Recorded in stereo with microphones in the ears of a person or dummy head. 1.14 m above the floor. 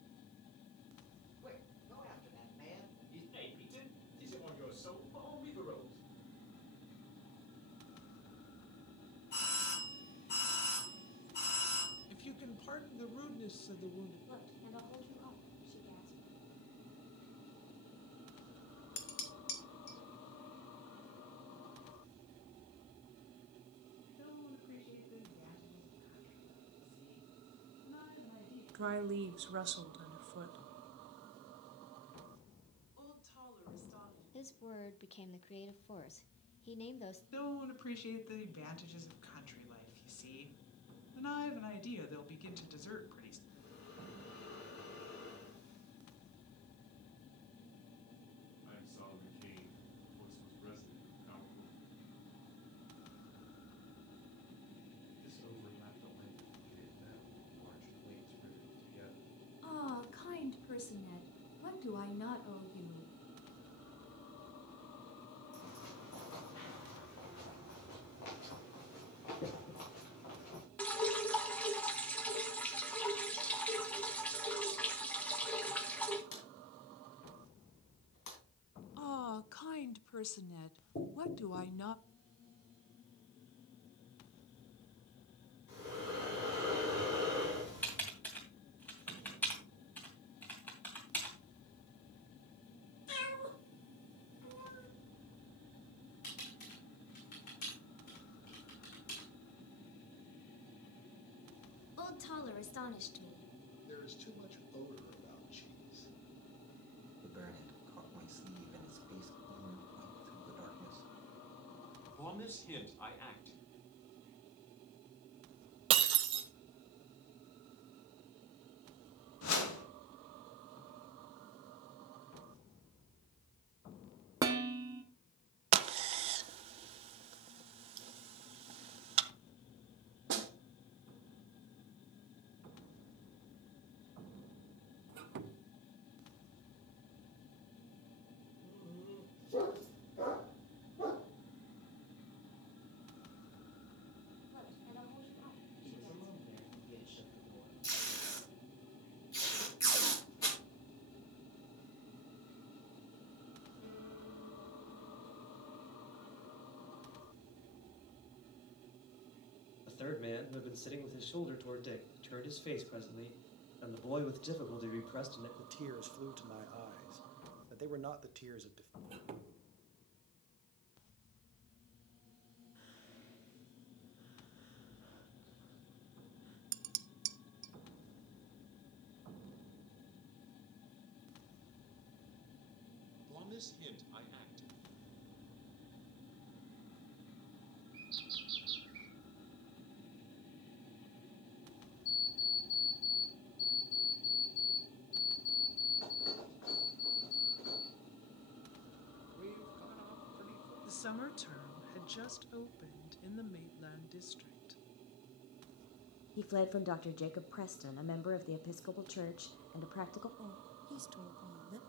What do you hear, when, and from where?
1.4 s a man speaking: 5° right (ahead or behind), 2.5 m; by 3.2 s 25° left (ahead or behind), 4.5 m
3.3 s a man speaking: 30° left (ahead or behind), 4.5 m
9.3 s a doorbell: 50° left (ahead or behind), 6 m
12.1 s a woman speaking: 25° left (ahead or behind), 0.9 m
14.3 s a woman speaking: 65° left (ahead or behind), 3.5 m
19.0 s dishes clattering: 55° left (ahead or behind), 1.4 m
24.2 s a woman speaking: 50° left (ahead or behind), 1.9 m
28.7 s a woman speaking: 60° right (ahead or behind), 0.9 m
33.0 s a woman speaking: 75° left (ahead or behind), 4 m
34.3 s a woman speaking: 25° left (ahead or behind), 0.6 m
37.3 s a woman speaking: 75° left (ahead or behind), 1.9 m
43.5 s breathing: 55° left (ahead or behind), 5.5 m
48.6 s a man speaking: 70° left (ahead or behind), 3.5 m
55.2 s a man speaking: 60° left (ahead or behind), 4.5 m
59.6 s a woman speaking: 50° left (ahead or behind), 1.6 m
65.5 s footsteps: 80° left, 6 m; by 70.6 s 45° left (ahead or behind), 7.5 m
70.8 s dripping: 5° left (ahead or behind), 1.0 m
76.3 s a drawer: 65° left (ahead or behind), 3 m
79.0 s a woman speaking: 75° left (ahead or behind), 0.5 m
81.0 s knocking: 50° left (ahead or behind), 3.5 m
85.7 s breathing: 60° left (ahead or behind), 6.5 m
87.8 s typing on a keyboard: 10° left (ahead or behind), 2 m
93.1 s a cat meowing: 60° left (ahead or behind), 2 m
96.2 s typing on a keyboard: 50° left (ahead or behind), 4.5 m
102.0 s a woman speaking: 65° left (ahead or behind), 1.6 m
103.9 s a man speaking: 35° left (ahead or behind), 2 m
107.2 s a man speaking: 15° right (ahead or behind), 2.5 m
112.1 s a man speaking: 10° left (ahead or behind), 2.5 m
115.9 s breaking glass: 30° right (ahead or behind), 1.5 m
119.4 s a whoosh: 85° left, 2 m
124.4 s dishes clattering: 20° right (ahead or behind), 1.0 m
125.7 s a crack: 35° right (ahead or behind), 0.6 m
130.3 s a snare drum: 60° right (ahead or behind), 1.2 m
135.1 s a squeak: 55° right (ahead or behind), 0.6 m
138.6 s a dog barking: 40° left (ahead or behind), 5.5 m
144.5 s a woman speaking: 45° left (ahead or behind), 3 m
145.8 s a man speaking: 35° left (ahead or behind), 1.4 m
147.8 s tape being pulled: 20° left (ahead or behind), 3.5 m
153.8 s a piano: 60° left (ahead or behind), 6.5 m
159.9 s a man speaking: 25° left (ahead or behind), 2 m
165.6 s a man speaking: 40° right (ahead or behind), 0.8 m
169.0 s a squeak: 35° right (ahead or behind), 0.7 m
172.8 s whispering: 10° left (ahead or behind), 3 m
176.7 s dishes clattering: 60° right (ahead or behind), 0.5 m
183.2 s a man speaking: 25° right (ahead or behind), 1.1 m
187.9 s a bird: 25° right (ahead or behind), 1.6 m
192.1 s an alarm clock: 70° left (ahead or behind), 6 m
199.3 s a woman speaking: 50° right (ahead or behind), 0.8 m
200.8 s a woman speaking: 45° left (ahead or behind), 0.6 m
206.4 s a woman speaking: 75° left (ahead or behind), 0.5 m
210.4 s a woman speaking: 30° right (ahead or behind), 0.6 m